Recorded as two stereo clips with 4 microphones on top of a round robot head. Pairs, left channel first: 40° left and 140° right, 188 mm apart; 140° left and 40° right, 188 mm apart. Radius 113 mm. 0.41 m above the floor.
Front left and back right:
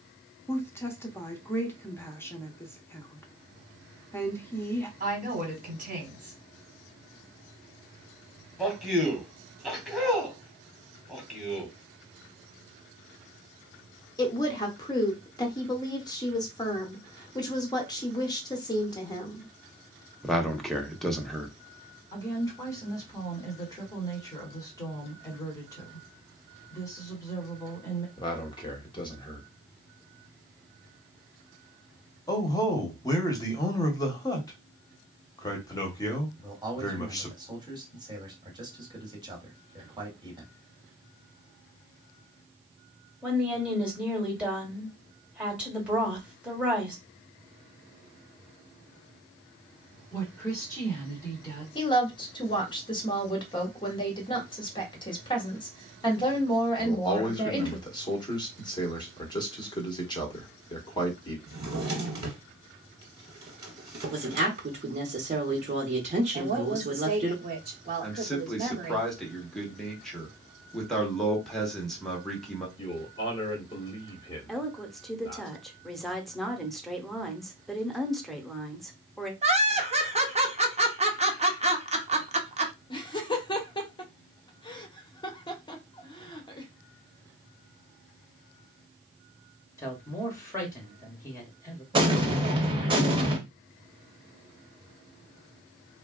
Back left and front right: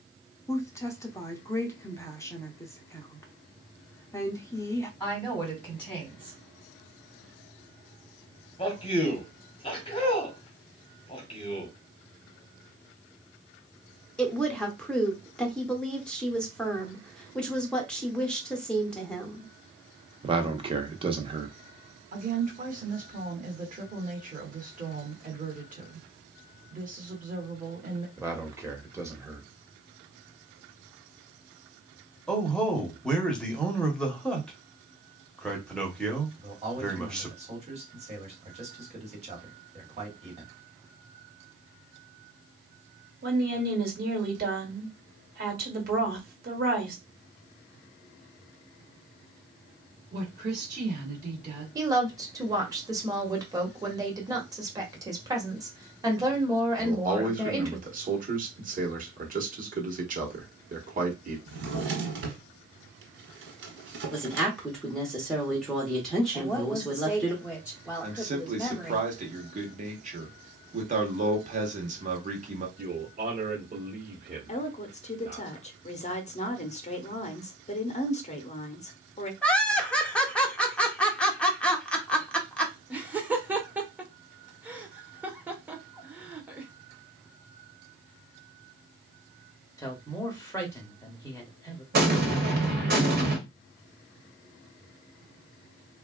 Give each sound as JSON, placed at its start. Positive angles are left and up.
{"t": 0.5, "sound": "a woman speaking", "azimuth_deg": 95, "distance_m": 0.7}
{"t": 5.0, "sound": "a woman speaking", "azimuth_deg": -140, "distance_m": 1.7}
{"t": 8.6, "sound": "a man speaking", "azimuth_deg": 130, "distance_m": 1.5}
{"t": 14.2, "sound": "a woman speaking", "azimuth_deg": 60, "distance_m": 0.8}
{"t": 20.2, "sound": "a man speaking", "azimuth_deg": -45, "distance_m": 0.8}
{"t": 22.1, "sound": "a woman speaking", "azimuth_deg": -25, "distance_m": 1.7}
{"t": 28.2, "sound": "a man speaking", "azimuth_deg": 15, "distance_m": 1.2}
{"t": 32.3, "sound": "a man speaking", "azimuth_deg": 60, "distance_m": 1.0}
{"t": 36.4, "sound": "a man speaking", "azimuth_deg": -80, "distance_m": 1.6}
{"t": 43.2, "sound": "a woman speaking", "azimuth_deg": -55, "distance_m": 1.6}
{"t": 50.1, "sound": "a woman speaking", "azimuth_deg": -40, "distance_m": 1.6}
{"t": 51.8, "sound": "a woman speaking", "azimuth_deg": 10, "distance_m": 1.3}
{"t": 56.8, "sound": "a man speaking", "azimuth_deg": -20, "distance_m": 1.1}
{"t": 61.5, "sound": "a drawer", "azimuth_deg": -70, "distance_m": 1.4}
{"t": 64.1, "sound": "a woman speaking", "azimuth_deg": -135, "distance_m": 1.1}
{"t": 66.3, "sound": "a woman speaking", "azimuth_deg": -120, "distance_m": 1.3}
{"t": 68.0, "sound": "a man speaking", "azimuth_deg": -45, "distance_m": 1.2}
{"t": 72.8, "sound": "a man speaking", "azimuth_deg": -20, "distance_m": 1.3}
{"t": 74.5, "sound": "a woman speaking", "azimuth_deg": 130, "distance_m": 0.9}
{"t": 79.4, "sound": "laughter", "azimuth_deg": -140, "distance_m": 0.9}
{"t": 82.9, "sound": "laughter", "azimuth_deg": 30, "distance_m": 0.9}
{"t": 89.8, "sound": "a man speaking", "azimuth_deg": 90, "distance_m": 0.9}
{"t": 91.9, "sound": "an explosion", "azimuth_deg": -75, "distance_m": 0.9}